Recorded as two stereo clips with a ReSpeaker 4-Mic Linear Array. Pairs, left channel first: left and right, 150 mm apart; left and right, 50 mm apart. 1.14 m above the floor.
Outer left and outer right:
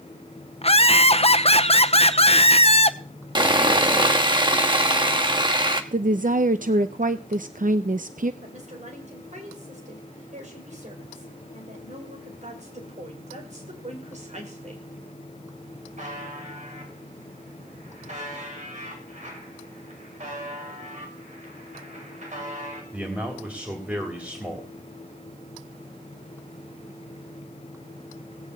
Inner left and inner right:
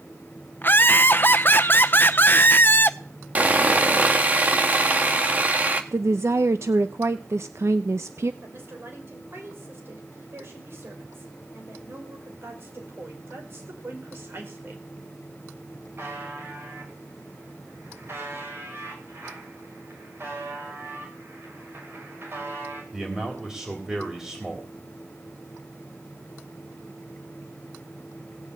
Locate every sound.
0.6 s laughter: 40° left (ahead or behind), 0.9 m
3.4 s sawing: 30° right (ahead or behind), 1.3 m
5.9 s a woman speaking: 65° right (ahead or behind), 0.5 m
8.4 s a woman speaking: 55° right (ahead or behind), 5 m
12.4 s a woman speaking: 50° right (ahead or behind), 5 m
16.0 s a buzzer: 55° right (ahead or behind), 6.5 m
22.9 s a man speaking: 15° right (ahead or behind), 3.5 m